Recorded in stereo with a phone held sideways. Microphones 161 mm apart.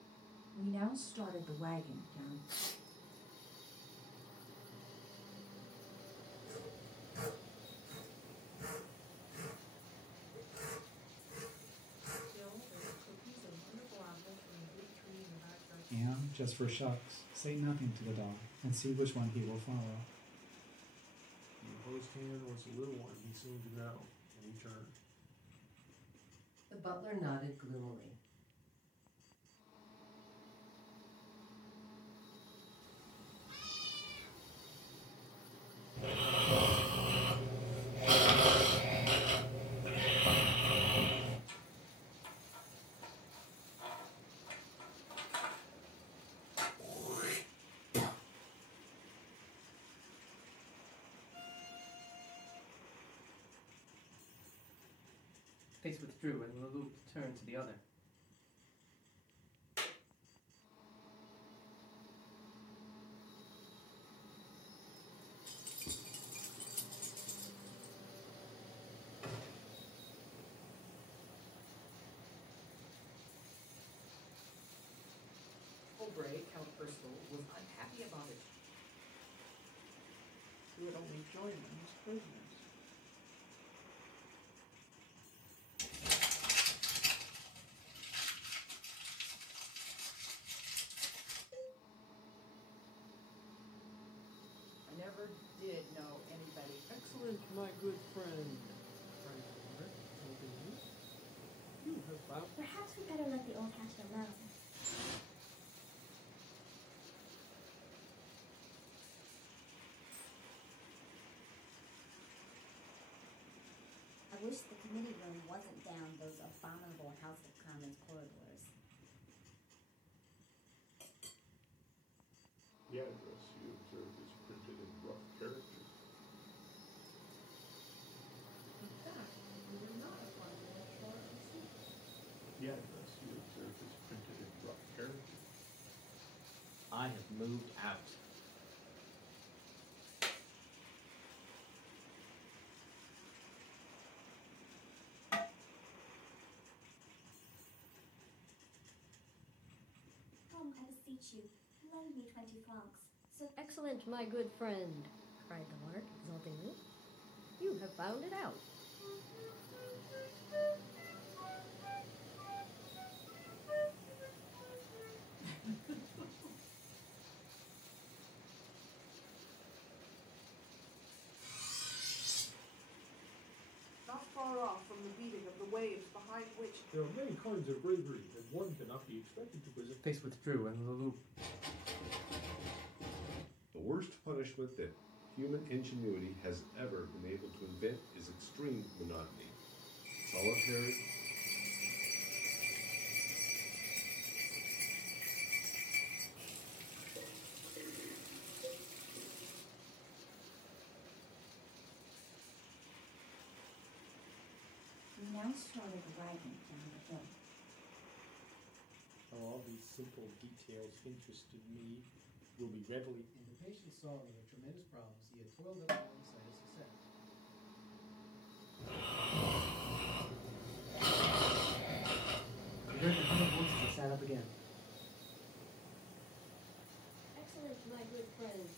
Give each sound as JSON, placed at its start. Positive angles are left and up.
{"t": 0.6, "sound": "a woman speaking", "side_deg": -40, "distance_m": 1.2}
{"t": 2.5, "sound": "tearing paper", "side_deg": 25, "distance_m": 0.6}
{"t": 6.4, "sound": "sawing", "side_deg": 80, "distance_m": 2.5}
{"t": 12.3, "sound": "a woman speaking", "side_deg": -10, "distance_m": 1.7}
{"t": 15.9, "sound": "a man speaking", "side_deg": -50, "distance_m": 0.7}
{"t": 21.6, "sound": "a man speaking", "side_deg": -15, "distance_m": 0.7}
{"t": 26.7, "sound": "a woman speaking", "side_deg": -70, "distance_m": 2.0}
{"t": 32.8, "sound": "a cat meowing", "side_deg": -35, "distance_m": 1.1}
{"t": 36.0, "sound": "snoring", "side_deg": -55, "distance_m": 0.8}
{"t": 41.5, "sound": "scissors", "side_deg": 30, "distance_m": 0.7}
{"t": 46.8, "sound": "throat clearing", "side_deg": 50, "distance_m": 1.3}
{"t": 51.3, "sound": "a violin", "side_deg": -40, "distance_m": 1.1}
{"t": 55.8, "sound": "a man speaking", "side_deg": 5, "distance_m": 0.9}
{"t": 59.8, "sound": "a clap", "side_deg": 15, "distance_m": 1.3}
{"t": 65.5, "sound": "keys jangling", "side_deg": 60, "distance_m": 0.6}
{"t": 69.2, "sound": "a gunshot", "side_deg": -5, "distance_m": 0.8}
{"t": 76.0, "sound": "a man speaking", "side_deg": -10, "distance_m": 1.3}
{"t": 80.8, "sound": "a woman speaking", "side_deg": 45, "distance_m": 0.8}
{"t": 85.8, "sound": "crumpling", "side_deg": 70, "distance_m": 2.0}
{"t": 91.5, "sound": "a cowbell", "side_deg": -10, "distance_m": 1.3}
{"t": 94.9, "sound": "a woman speaking", "side_deg": -15, "distance_m": 0.9}
{"t": 96.9, "sound": "a woman speaking", "side_deg": 10, "distance_m": 0.6}
{"t": 102.6, "sound": "a woman speaking", "side_deg": -5, "distance_m": 1.0}
{"t": 104.7, "sound": "dripping", "side_deg": 35, "distance_m": 2.0}
{"t": 110.1, "sound": "a dropped coin", "side_deg": -40, "distance_m": 1.3}
{"t": 114.3, "sound": "a woman speaking", "side_deg": 20, "distance_m": 0.8}
{"t": 121.0, "sound": "a clink", "side_deg": 45, "distance_m": 0.6}
{"t": 122.9, "sound": "a man speaking", "side_deg": 40, "distance_m": 1.8}
{"t": 128.8, "sound": "a woman speaking", "side_deg": -60, "distance_m": 1.0}
{"t": 132.6, "sound": "a man speaking", "side_deg": 75, "distance_m": 2.0}
{"t": 136.9, "sound": "a man speaking", "side_deg": -25, "distance_m": 0.8}
{"t": 140.2, "sound": "a clap", "side_deg": -5, "distance_m": 0.5}
{"t": 145.3, "sound": "tapping", "side_deg": 15, "distance_m": 1.8}
{"t": 150.5, "sound": "a woman speaking", "side_deg": 70, "distance_m": 2.0}
{"t": 153.6, "sound": "a woman speaking", "side_deg": -10, "distance_m": 0.5}
{"t": 159.0, "sound": "a flute", "side_deg": -5, "distance_m": 1.5}
{"t": 165.4, "sound": "a giggle", "side_deg": 30, "distance_m": 1.4}
{"t": 171.4, "sound": "cutlery clinking", "side_deg": -15, "distance_m": 1.6}
{"t": 174.1, "sound": "a woman speaking", "side_deg": -10, "distance_m": 1.4}
{"t": 176.9, "sound": "a man speaking", "side_deg": 80, "distance_m": 2.0}
{"t": 180.0, "sound": "a man speaking", "side_deg": -25, "distance_m": 0.6}
{"t": 181.4, "sound": "a rattle", "side_deg": 65, "distance_m": 1.0}
{"t": 183.7, "sound": "a man speaking", "side_deg": -60, "distance_m": 0.8}
{"t": 190.1, "sound": "a bell", "side_deg": 40, "distance_m": 2.0}
{"t": 196.4, "sound": "a running tap", "side_deg": -60, "distance_m": 0.7}
{"t": 198.6, "sound": "a cowbell", "side_deg": -45, "distance_m": 0.7}
{"t": 205.2, "sound": "a woman speaking", "side_deg": -35, "distance_m": 1.4}
{"t": 209.3, "sound": "a man speaking", "side_deg": -40, "distance_m": 0.6}
{"t": 213.3, "sound": "a man speaking", "side_deg": 70, "distance_m": 2.5}
{"t": 215.9, "sound": "tapping", "side_deg": -70, "distance_m": 0.9}
{"t": 218.8, "sound": "snoring", "side_deg": 25, "distance_m": 1.0}
{"t": 222.9, "sound": "a man speaking", "side_deg": -10, "distance_m": 1.0}
{"t": 227.3, "sound": "a woman speaking", "side_deg": 20, "distance_m": 1.6}